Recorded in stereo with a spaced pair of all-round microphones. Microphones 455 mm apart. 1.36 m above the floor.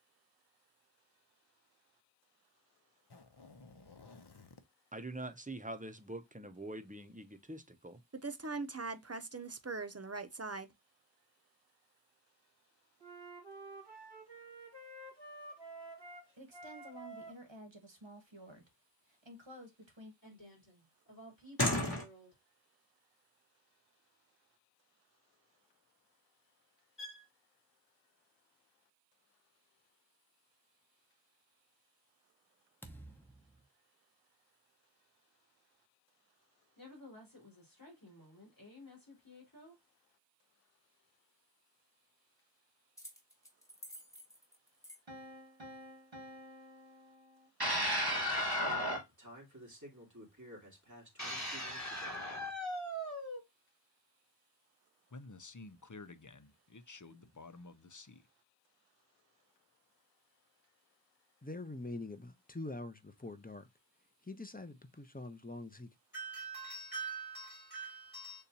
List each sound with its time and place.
3.1 s a zipper: 60° left (ahead or behind), 0.6 m
4.9 s a man speaking: 20° right (ahead or behind), 0.6 m
8.1 s a woman speaking: 35° right (ahead or behind), 0.6 m
13.0 s a flute: 60° right (ahead or behind), 2 m
16.4 s a woman speaking: 75° right (ahead or behind), 1.2 m
20.2 s a woman speaking: 50° left (ahead or behind), 3.5 m
21.6 s a door slam: 50° left (ahead or behind), 2 m
27.0 s a violin: 60° left (ahead or behind), 3 m
32.8 s a thud: 5° left (ahead or behind), 0.8 m
36.8 s a woman speaking: 50° left (ahead or behind), 3 m
43.0 s keys jangling: 5° left (ahead or behind), 1.2 m
45.1 s a piano: 80° right, 1.2 m
47.6 s a scream: 55° right (ahead or behind), 2 m
49.1 s a man speaking: 40° right (ahead or behind), 1.9 m
51.2 s a scream: 35° left (ahead or behind), 1.9 m
55.1 s a man speaking: 45° left (ahead or behind), 0.5 m
61.4 s a man speaking: 20° left (ahead or behind), 0.6 m
66.1 s a doorbell: 45° left (ahead or behind), 3.5 m